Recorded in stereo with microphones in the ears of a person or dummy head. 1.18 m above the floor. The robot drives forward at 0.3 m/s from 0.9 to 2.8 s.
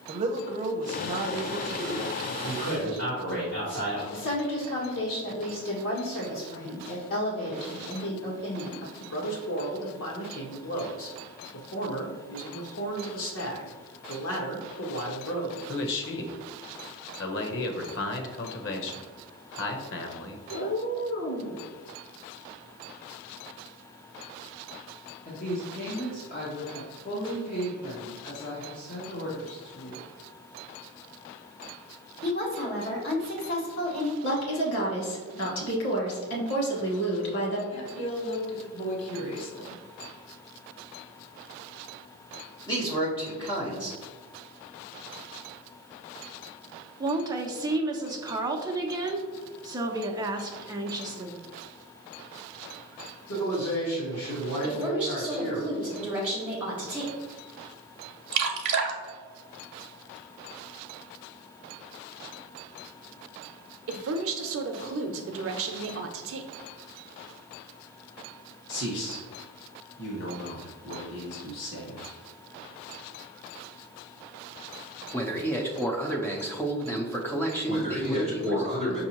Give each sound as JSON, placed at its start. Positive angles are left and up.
{"t": 0.1, "sound": "a woman speaking", "side_deg": -30, "distance_m": 0.7}
{"t": 2.4, "sound": "a man speaking", "side_deg": 65, "distance_m": 1.8}
{"t": 4.1, "sound": "a woman speaking", "side_deg": 70, "distance_m": 1.5}
{"t": 9.0, "sound": "a man speaking", "side_deg": 75, "distance_m": 1.1}
{"t": 15.7, "sound": "a man speaking", "side_deg": 65, "distance_m": 0.8}
{"t": 20.5, "sound": "a cat meowing", "side_deg": 55, "distance_m": 1.5}
{"t": 25.2, "sound": "a woman speaking", "side_deg": 45, "distance_m": 1.0}
{"t": 32.2, "sound": "a woman speaking", "side_deg": 55, "distance_m": 1.2}
{"t": 34.2, "sound": "a woman speaking", "side_deg": 60, "distance_m": 1.3}
{"t": 37.7, "sound": "a woman speaking", "side_deg": 70, "distance_m": 1.4}
{"t": 42.7, "sound": "a man speaking", "side_deg": 20, "distance_m": 1.6}
{"t": 47.0, "sound": "a woman speaking", "side_deg": -15, "distance_m": 0.5}
{"t": 53.3, "sound": "a man speaking", "side_deg": 75, "distance_m": 1.3}
{"t": 54.6, "sound": "a woman speaking", "side_deg": 0, "distance_m": 1.6}
{"t": 58.3, "sound": "dripping", "side_deg": -60, "distance_m": 0.5}
{"t": 63.9, "sound": "a woman speaking", "side_deg": -65, "distance_m": 0.5}
{"t": 68.7, "sound": "a man speaking", "side_deg": 65, "distance_m": 1.2}
{"t": 75.1, "sound": "a man speaking", "side_deg": 15, "distance_m": 0.7}
{"t": 77.7, "sound": "a man speaking", "side_deg": 40, "distance_m": 1.9}